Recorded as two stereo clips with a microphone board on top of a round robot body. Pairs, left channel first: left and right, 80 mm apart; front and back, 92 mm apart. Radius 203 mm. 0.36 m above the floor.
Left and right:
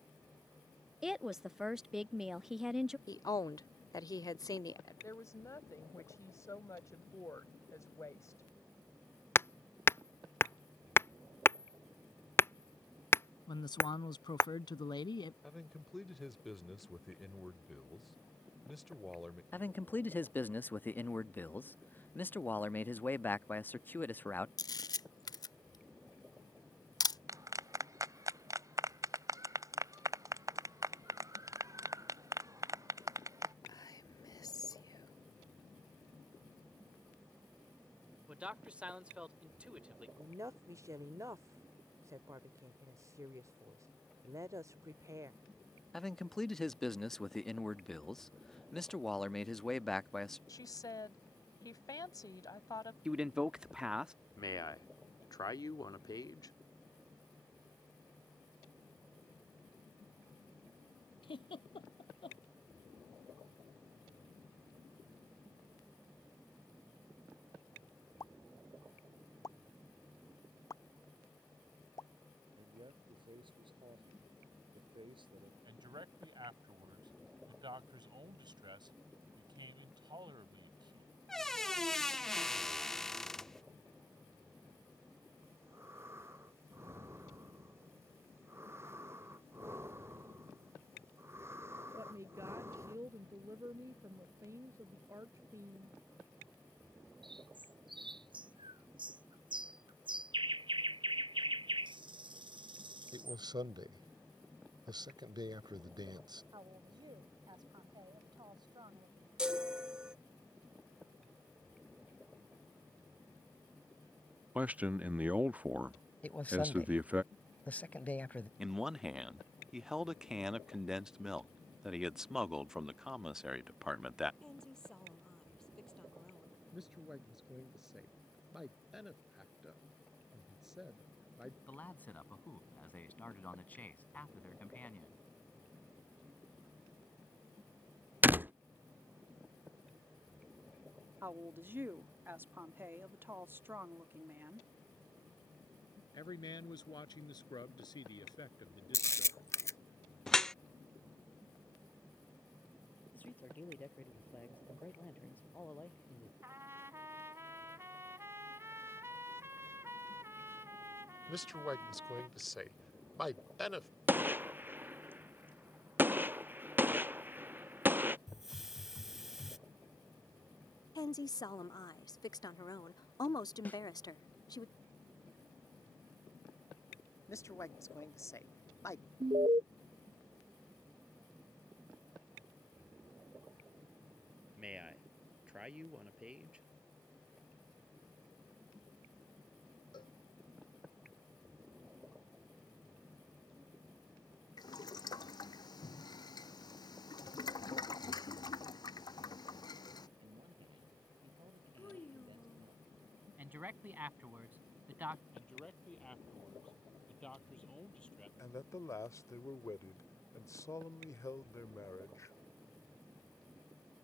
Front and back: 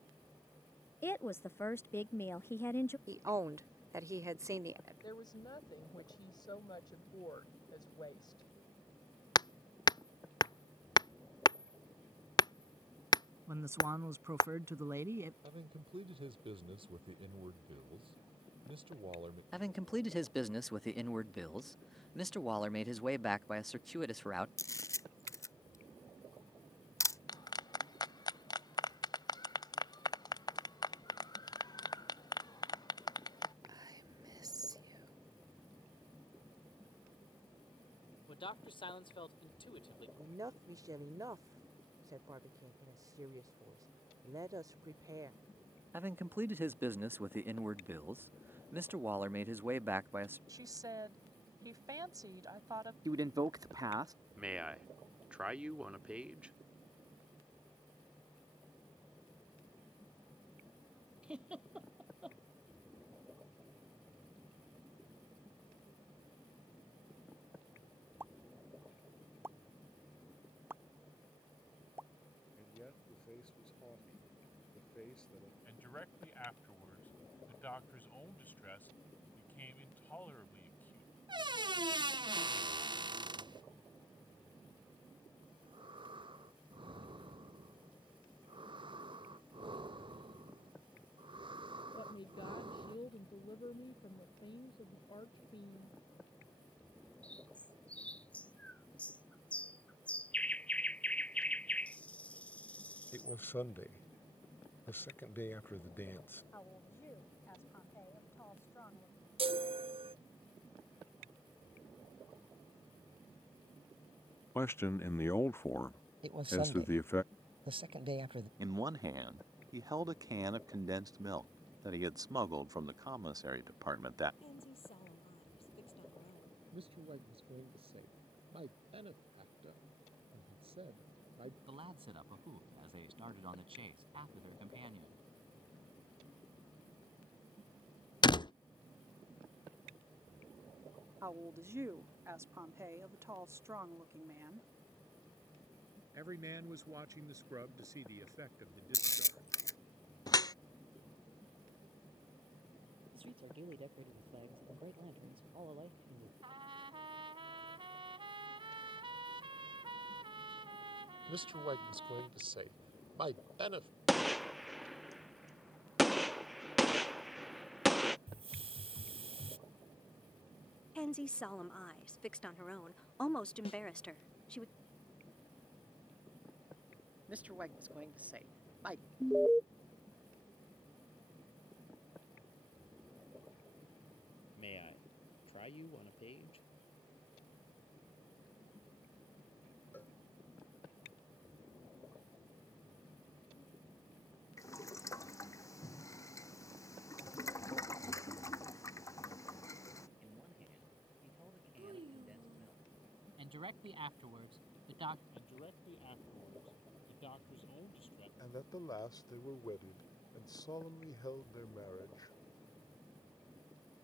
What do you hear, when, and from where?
1.0 s a woman speaking: 15° right
3.1 s a woman speaking: 125° left
5.0 s a woman speaking: 40° left
9.3 s hammering: 35° left
13.5 s a man speaking: 120° left
15.4 s a man speaking: straight behind
19.5 s a man speaking: 85° left
24.6 s a camera shutter: 55° left
27.3 s a clap: 45° right
33.6 s whispering: 130° left
38.3 s a man speaking: 15° right
40.2 s a woman speaking: 135° right
45.9 s a man speaking: 165° left
50.5 s a woman speaking: 130° left
53.0 s a man speaking: 165° right
54.4 s a man speaking: 105° left
61.2 s a giggle: 100° left
68.2 s a pop: 115° left
72.6 s a man speaking: 80° right
75.7 s a man speaking: 70° right
81.3 s a squeak: 175° left
85.4 s breathing: 150° right
92.0 s a woman speaking: 35° right
97.2 s a bird: 75° right
103.1 s a man speaking: 65° right
106.5 s a woman speaking: 65° right
109.4 s a chime: 170° right
114.5 s a man speaking: 35° right
116.2 s a man speaking: 160° left
118.6 s a man speaking: 170° right
124.4 s a woman speaking: 10° left
126.7 s a man speaking: 175° right
131.7 s a man speaking: 160° left
138.2 s a door slam: 25° right
141.2 s a woman speaking: 135° right
146.1 s a man speaking: 125° left
148.9 s a camera shutter: 45° left
150.3 s dripping: 10° left
153.1 s a man speaking: 160° left
156.4 s a trumpet: 150° right
161.3 s a man speaking: straight behind
164.1 s a gunshot: 90° right
168.3 s a hiss: 175° right
170.9 s a woman speaking: 75° left
173.7 s a snare drum: 20° left
177.3 s a man speaking: 110° left
179.2 s an alarm: 90° right
184.6 s a man speaking: 10° right
189.9 s a cowbell: 70° left
194.6 s boiling: 55° left
200.2 s a man speaking: 100° right
201.8 s a child speaking: 160° left
203.4 s a man speaking: 160° right
205.3 s a man speaking: 10° left
208.4 s a man speaking: 45° left